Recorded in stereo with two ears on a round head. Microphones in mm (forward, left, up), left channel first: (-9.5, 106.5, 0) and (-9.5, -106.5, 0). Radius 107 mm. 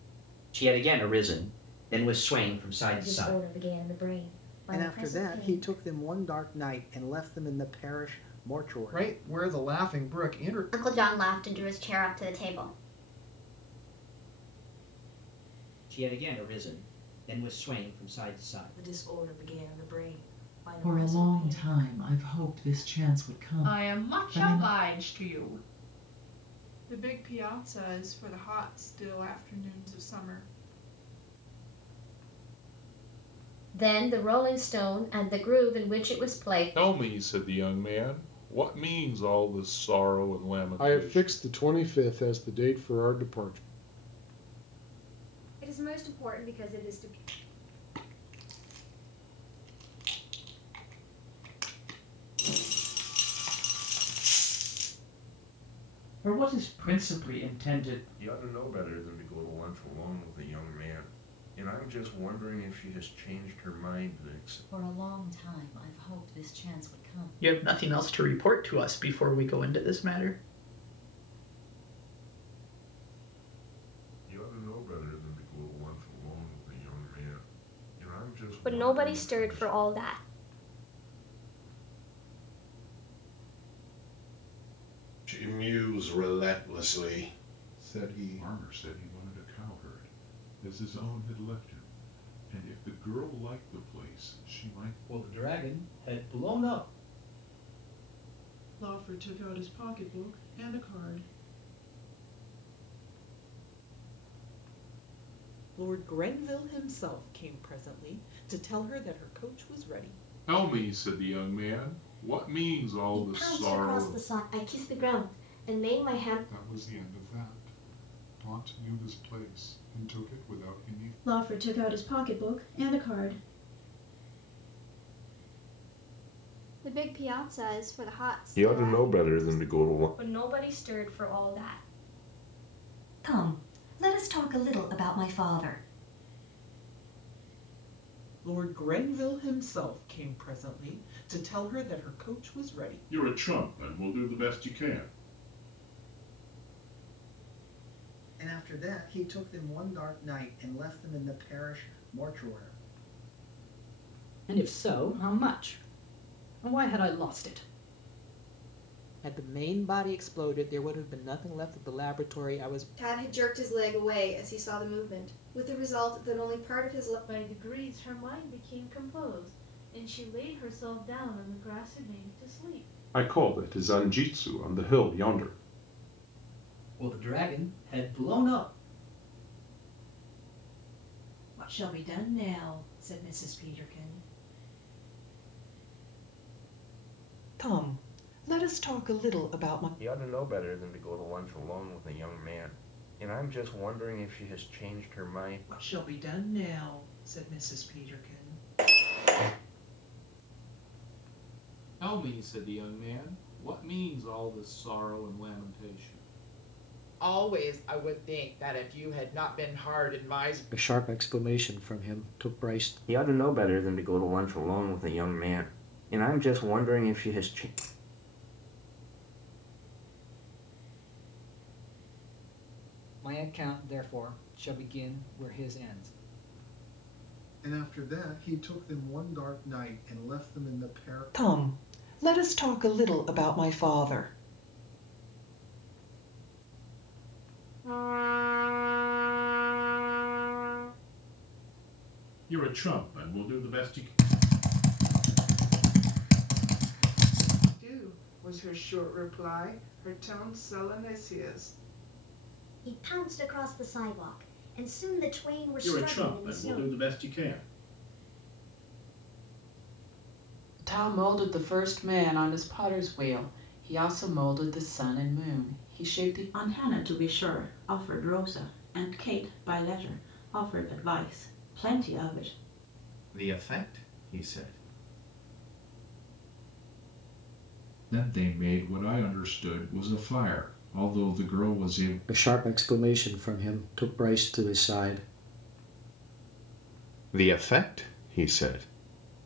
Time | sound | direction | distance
0.5 | a man speaking | 25° right (ahead or behind) | 1.5 m
3.0 | a woman speaking | 50° left (ahead or behind) | 1.9 m
4.7 | a man speaking | 10° left (ahead or behind) | 0.7 m
8.9 | a man speaking | centre (ahead or behind) | 1.9 m
10.7 | a woman speaking | 5° right (ahead or behind) | 2 m
15.9 | a man speaking | 20° left (ahead or behind) | 5 m
18.8 | a woman speaking | 65° left (ahead or behind) | 4 m
20.8 | a woman speaking | 45° right (ahead or behind) | 2 m
23.6 | a woman speaking | 40° left (ahead or behind) | 2.5 m
26.9 | a woman speaking | 55° left (ahead or behind) | 2.5 m
33.7 | a woman speaking | 10° left (ahead or behind) | 2.5 m
36.8 | a man speaking | 30° left (ahead or behind) | 1.1 m
40.8 | a man speaking | 25° left (ahead or behind) | 0.9 m
45.6 | a woman speaking | 45° left (ahead or behind) | 5 m
47.3 | a rattle | 55° right (ahead or behind) | 1.5 m
52.4 | a dropped coin | 75° left (ahead or behind) | 1.4 m
56.2 | a man speaking | 55° left (ahead or behind) | 2.5 m
58.2 | a man speaking | 60° left (ahead or behind) | 2.5 m
64.7 | a woman speaking | 25° left (ahead or behind) | 2.5 m
67.4 | a man speaking | 50° left (ahead or behind) | 1.7 m
74.3 | a man speaking | 70° left (ahead or behind) | 5 m
78.7 | a woman speaking | centre (ahead or behind) | 1.0 m
85.3 | a man speaking | 35° left (ahead or behind) | 5.5 m
88.4 | a man speaking | 25° left (ahead or behind) | 4.5 m
95.1 | a man speaking | 30° left (ahead or behind) | 2 m
98.8 | a woman speaking | 30° left (ahead or behind) | 4.5 m
105.8 | a woman speaking | 35° left (ahead or behind) | 1.2 m
110.5 | a man speaking | 45° left (ahead or behind) | 3.5 m
113.1 | a woman speaking | 25° left (ahead or behind) | 2.5 m
114.5 | a woman speaking | 40° left (ahead or behind) | 4 m
116.5 | a man speaking | 30° left (ahead or behind) | 3.5 m
121.2 | a woman speaking | 50° left (ahead or behind) | 3.5 m
126.8 | a woman speaking | 15° right (ahead or behind) | 1.0 m
128.6 | a man speaking | 30° left (ahead or behind) | 0.8 m
130.2 | a woman speaking | 60° left (ahead or behind) | 3 m
133.2 | a woman speaking | 55° left (ahead or behind) | 2.5 m
138.4 | a woman speaking | 55° left (ahead or behind) | 4.5 m
143.1 | a man speaking | 30° left (ahead or behind) | 5.5 m
148.4 | a man speaking | 55° left (ahead or behind) | 6 m
154.5 | a man speaking | 30° left (ahead or behind) | 1.5 m
159.2 | a woman speaking | 15° left (ahead or behind) | 0.8 m
163.0 | a woman speaking | 20° left (ahead or behind) | 6 m
167.3 | a woman speaking | 20° left (ahead or behind) | 2.0 m
173.1 | a man speaking | 10° left (ahead or behind) | 1.1 m
177.0 | a man speaking | 30° left (ahead or behind) | 4.5 m
181.6 | a woman speaking | 55° left (ahead or behind) | 3.5 m
187.6 | a woman speaking | 30° left (ahead or behind) | 1.3 m
190.0 | a man speaking | 5° left (ahead or behind) | 1.5 m
195.7 | a woman speaking | 40° left (ahead or behind) | 6 m
198.8 | a sliding door | 30° right (ahead or behind) | 0.9 m
202.0 | a man speaking | 25° left (ahead or behind) | 3.5 m
207.2 | a woman speaking | 30° left (ahead or behind) | 1.6 m
210.7 | a man speaking | 5° left (ahead or behind) | 0.7 m
213.1 | a man speaking | 10° right (ahead or behind) | 0.9 m
217.8 | a finger snap | 30° left (ahead or behind) | 3.5 m
223.2 | a man speaking | 30° left (ahead or behind) | 1.7 m
227.6 | a man speaking | 55° left (ahead or behind) | 5.5 m
231.3 | a woman speaking | 25° left (ahead or behind) | 1.3 m
237.8 | a trumpet | 60° left (ahead or behind) | 5.5 m
242.5 | a man speaking | 40° left (ahead or behind) | 3 m
244.2 | typing on a keyboard | 35° left (ahead or behind) | 0.7 m
247.8 | a woman speaking | 70° left (ahead or behind) | 4.5 m
252.8 | a woman speaking | 65° left (ahead or behind) | 3 m
255.8 | a man speaking | 55° left (ahead or behind) | 6.5 m
260.8 | a woman speaking | 15° right (ahead or behind) | 2.5 m
266.5 | a woman speaking | 80° left | 4 m
273.3 | a man speaking | 70° left (ahead or behind) | 4 m
278.1 | a man speaking | 30° left (ahead or behind) | 4.5 m
282.3 | a man speaking | 15° right (ahead or behind) | 0.8 m
287.3 | a man speaking | 30° left (ahead or behind) | 0.8 m